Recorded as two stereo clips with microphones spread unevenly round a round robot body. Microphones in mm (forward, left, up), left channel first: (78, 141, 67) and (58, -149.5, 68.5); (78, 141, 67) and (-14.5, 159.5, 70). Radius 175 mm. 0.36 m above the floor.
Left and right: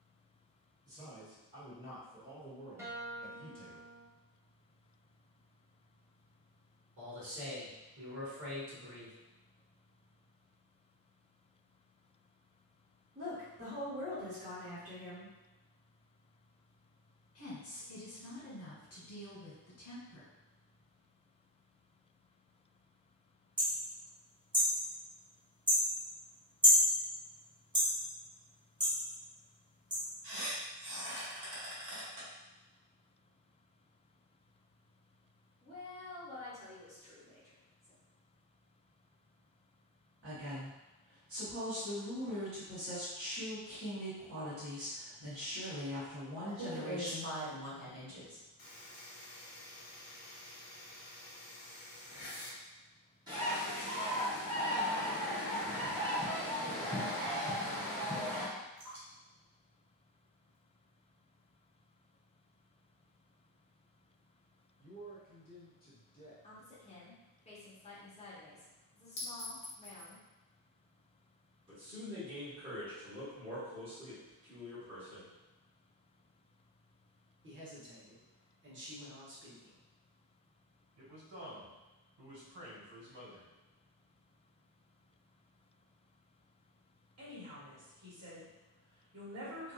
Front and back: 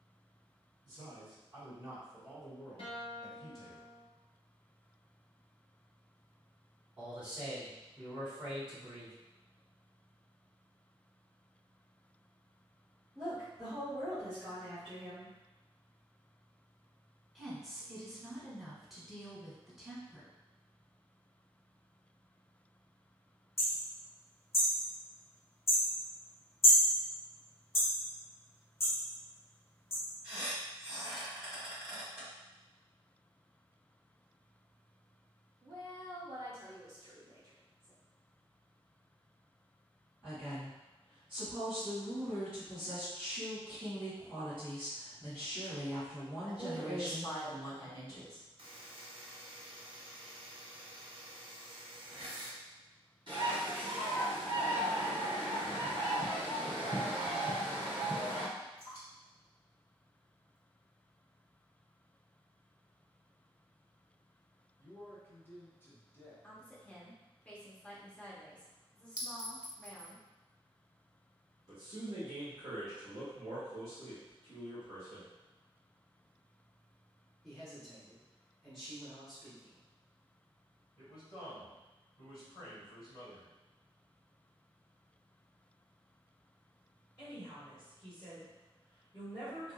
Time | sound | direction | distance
0.8 | a man speaking | 165° right | 1.9 m
2.8 | a guitar | 10° right | 0.7 m
7.0 | a man speaking | 115° right | 1.6 m
13.2 | a woman speaking | 110° right | 1.4 m
17.4 | a woman speaking | 80° left | 1.7 m
23.6 | hammering | 30° right | 1.0 m
30.2 | a squeak | 100° right | 1.2 m
35.6 | a woman speaking | 160° left | 0.9 m
40.2 | a woman speaking | 120° right | 1.9 m
46.5 | a woman speaking | 95° right | 1.6 m
48.6 | a buzzer | 155° left | 0.9 m
53.3 | a bird | 165° right | 1.6 m
58.8 | dripping | 115° right | 1.4 m
64.8 | a man speaking | 45° left | 1.5 m
66.4 | a woman speaking | 50° left | 1.0 m
69.2 | a clink | 95° left | 1.0 m
71.7 | a man speaking | 160° right | 1.2 m
77.4 | a man speaking | 95° right | 1.0 m
81.0 | a man speaking | 105° right | 1.7 m
87.2 | a woman speaking | 90° right | 1.4 m